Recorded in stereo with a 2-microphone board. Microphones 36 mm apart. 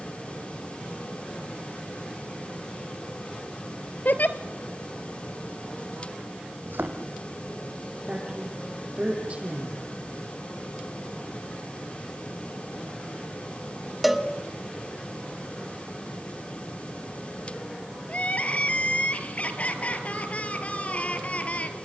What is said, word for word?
Chapter thirteen.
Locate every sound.
4.0 s a giggle: 60° left (ahead or behind), 1.1 m
6.7 s a thud: 80° right, 3.5 m
8.1 s a woman speaking: 35° right (ahead or behind), 7.5 m
14.0 s a cowbell: centre (ahead or behind), 1.1 m
18.1 s crying: 45° left (ahead or behind), 2.0 m